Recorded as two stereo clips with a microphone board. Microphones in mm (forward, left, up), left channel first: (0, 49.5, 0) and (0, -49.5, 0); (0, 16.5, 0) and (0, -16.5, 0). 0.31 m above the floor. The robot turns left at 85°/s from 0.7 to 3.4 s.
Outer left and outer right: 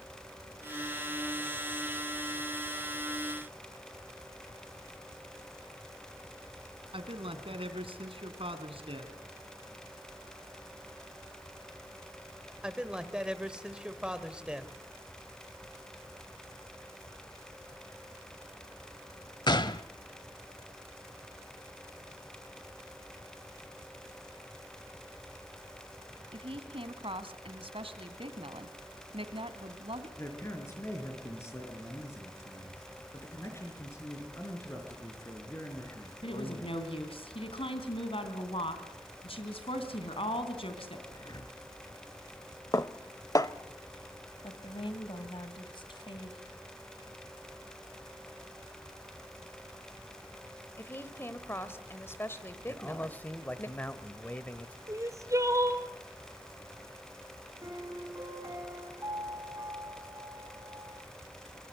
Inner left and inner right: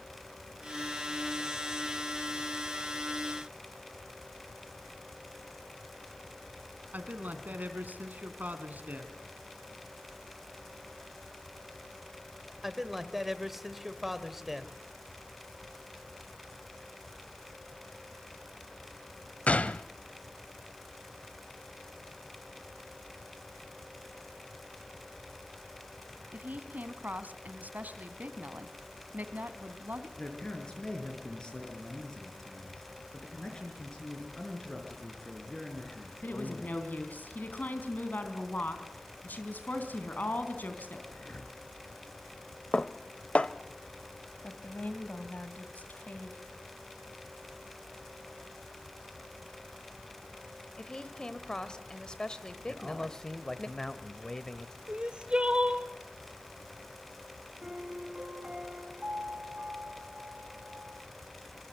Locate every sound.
6.9 s a man speaking: 65° right (ahead or behind), 2.5 m
12.6 s a man speaking: 10° right (ahead or behind), 1.4 m
19.5 s a gunshot: 45° left (ahead or behind), 0.7 m
26.3 s a woman speaking: 65° right (ahead or behind), 2 m
30.2 s a man speaking: 25° left (ahead or behind), 5 m
36.2 s a woman speaking: 65° left (ahead or behind), 3.5 m
41.1 s breathing: 45° left (ahead or behind), 1.0 m
42.7 s dishes clattering: 35° left (ahead or behind), 0.7 m
44.4 s a woman speaking: 55° left (ahead or behind), 2.5 m
50.8 s a woman speaking: 25° left (ahead or behind), 1.4 m
52.7 s a man speaking: 15° left (ahead or behind), 1.0 m
54.9 s crying: 30° right (ahead or behind), 1.4 m
57.6 s a piano: 30° right (ahead or behind), 3.5 m